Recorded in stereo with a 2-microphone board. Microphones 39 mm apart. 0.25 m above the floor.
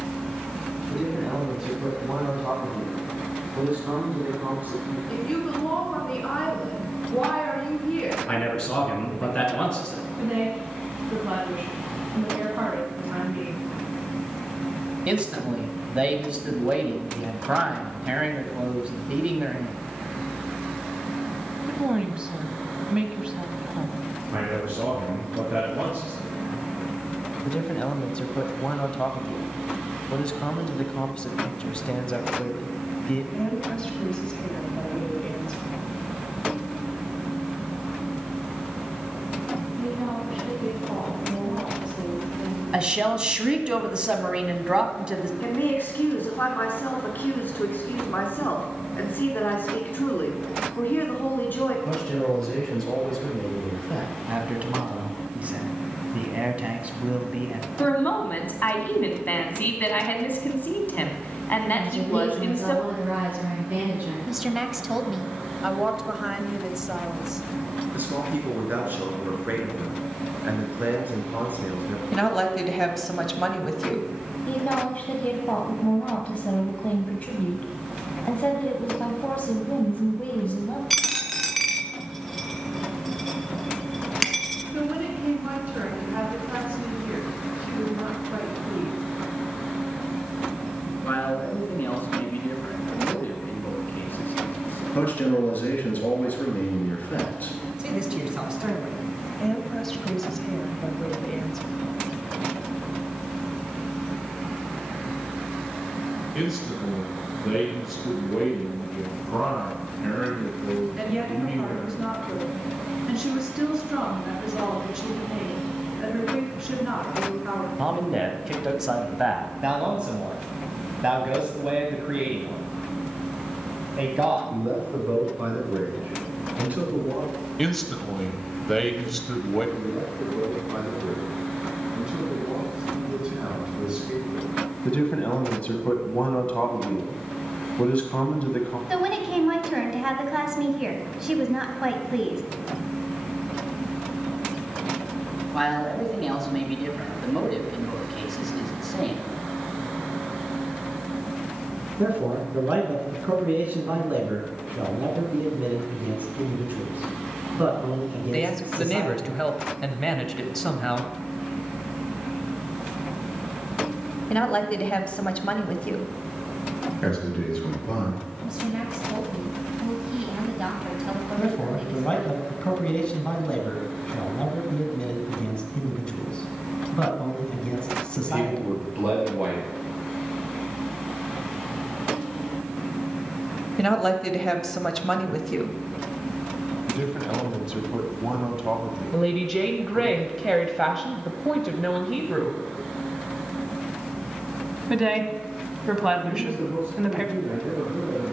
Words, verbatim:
Different elements are put one on top of the other. When this comes with a composite heap. If you belong on the island, why are you here? I never saw him, but that once is it. Good day, replied Lucian, and the pair parted for the time being. Instantly, they who stood waiting began crying, tearing their clothes, and beating their hands. Good morning, sir. Make yourself at home. I never saw him, but that once is it. The different elements are put one on top of the other. What is common to the composite picture stands out clearly. The man pressed Grace's hand by way of answer. A shell shrieked over the submarine and dropped into the... And me excuse if I myself accuse to excuse myself, and see that I speak truly. For here the holy joy... Much generalizations always remain in effect. After tomorrow, he said, the air tanks will be empty. For a moment, I even fancied that I had misconceived him, and that he was in so... Mister Max told me. I walked behind him in silence. The small people without children were afraid of him, and the clams and pond snails never... You're not likely to have so much money with you. He acknowledged that he had fought with Monod to settle the claim for tribute, and said that it was by force of winds and waves alone. So when it came my turn to have the taxman here, she was not quite pleased. While everything else may be different and familiar in both cases, such generalizations always remain in your facts. Say this to yourself sternly. Anne pressed Grace's hand by way of answer. Instantly, they who stood waiting began crying, tearing their clothes. And yet her heart was not broken, and she was still strong in that resolve that she had made, that her grief should not overpower her. Mom and Ned, kicked outside the bath. Thou lonesome one, thou goest the way of the creating one. A God. He left the boat by the bridge and took a walk. Instantly, they who stood waiting. He left the boat by the bridge and took a walk through the town to escape them. The different elements are put one on top of the other. What is common to the com- So when it came my turn to have the class meet here, she was not quite pleased. While everything else may be different, the motive in both cases is the same. Therefore, the right of appropriation by labor shall never be admitted against individuals, but only against They asked society. The neighbors to help and managed it somehow. You're not likely to have so much money with you. As the days went by. Mister Max told me. Both he and the doctor telephoned. Therefore, the right of appropriation by labor shall never be admitted against individuals, but only against society. People were bled white. You're not likely to have so much money with you. The different elements are put one on top of the other. Lady Jane Grey had carried fashion to the point of knowing Hebrew. Good day, replied Lucian, and the pair...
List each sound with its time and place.
0.9 s a man speaking: 10° right (ahead or behind), 2 m; by 5.0 s 55° right (ahead or behind), 2.5 m
5.1 s a woman speaking: 15° left (ahead or behind), 3.5 m
8.3 s a man speaking: 20° left (ahead or behind), 3.5 m
10.2 s a woman speaking: 55° right (ahead or behind), 2.5 m
15.1 s a man speaking: 30° right (ahead or behind), 1.5 m
21.7 s a woman speaking: 25° right (ahead or behind), 1.2 m
24.3 s a man speaking: 70° right (ahead or behind), 4 m
27.4 s a man speaking: 25° left (ahead or behind), 1.0 m
33.3 s a woman speaking: 25° left (ahead or behind), 1.9 m
39.8 s a woman speaking: 30° right (ahead or behind), 5 m
42.7 s a woman speaking: 25° right (ahead or behind), 1.4 m
45.4 s a woman speaking: 55° left (ahead or behind), 1.7 m
51.9 s a man speaking: 10° left (ahead or behind), 5.5 m
54.3 s a man speaking: 35° right (ahead or behind), 1.7 m
57.8 s a woman speaking: 50° left (ahead or behind), 1.7 m
61.8 s a woman speaking: 55° right (ahead or behind), 4 m
64.3 s a woman speaking: 10° right (ahead or behind), 1.0 m
65.6 s a woman speaking: 15° right (ahead or behind), 1.0 m
67.9 s a man speaking: 55° right (ahead or behind), 3 m
72.1 s a woman speaking: centre (ahead or behind), 1.4 m
74.5 s a woman speaking: 40° left (ahead or behind), 1.2 m
80.9 s a dropped coin: 5° left (ahead or behind), 0.8 m
84.7 s a woman speaking: 45° right (ahead or behind), 3.5 m
91.0 s a man speaking: 55° left (ahead or behind), 2.5 m
95.0 s a man speaking: 45° left (ahead or behind), 3 m
97.8 s a man speaking: 25° right (ahead or behind), 2 m
99.4 s a woman speaking: 10° left (ahead or behind), 1.5 m
106.3 s a man speaking: 5° right (ahead or behind), 4.5 m
111.0 s a woman speaking: 20° right (ahead or behind), 3.5 m
117.8 s a man speaking: 15° right (ahead or behind), 1.3 m
119.6 s a man speaking: 30° right (ahead or behind), 1.2 m
124.5 s a man speaking: 45° right (ahead or behind), 3.5 m
127.6 s a man speaking: 10° left (ahead or behind), 1.2 m
129.8 s a man speaking: 25° right (ahead or behind), 2.5 m
134.8 s a man speaking: 35° left (ahead or behind), 1.2 m
138.9 s a woman speaking: 15° right (ahead or behind), 1.7 m
145.5 s a man speaking: 5° left (ahead or behind), 2 m
152.0 s a man speaking: 50° right (ahead or behind), 2.5 m
158.3 s a man speaking: 10° left (ahead or behind), 1.0 m
164.3 s a woman speaking: 35° left (ahead or behind), 1.1 m
167.0 s a man speaking: 10° left (ahead or behind), 5 m
168.4 s a woman speaking: 25° right (ahead or behind), 1.4 m
171.4 s a man speaking: 30° left (ahead or behind), 2.0 m
178.2 s a man speaking: 40° right (ahead or behind), 5 m
183.8 s a woman speaking: 10° left (ahead or behind), 0.9 m
186.9 s a man speaking: 25° right (ahead or behind), 1.5 m
189.1 s a woman speaking: centre (ahead or behind), 1.0 m
194.9 s a woman speaking: 15° right (ahead or behind), 1.4 m
196.2 s a man speaking: 55° right (ahead or behind), 5 m